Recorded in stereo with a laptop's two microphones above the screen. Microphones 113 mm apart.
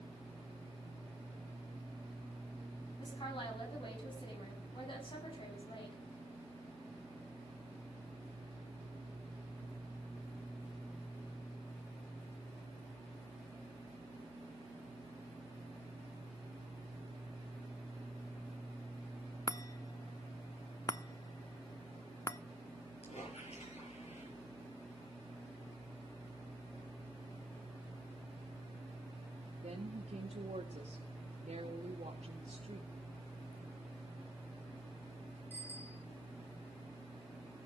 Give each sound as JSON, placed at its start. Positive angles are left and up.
{"t": 3.0, "sound": "a woman speaking", "side_deg": 45, "distance_m": 7.5}
{"t": 19.5, "sound": "a chime", "side_deg": 35, "distance_m": 0.8}
{"t": 23.0, "sound": "a squeak", "side_deg": 70, "distance_m": 7.0}
{"t": 29.6, "sound": "a woman speaking", "side_deg": -75, "distance_m": 2.0}
{"t": 35.5, "sound": "a bicycle bell", "side_deg": 20, "distance_m": 4.0}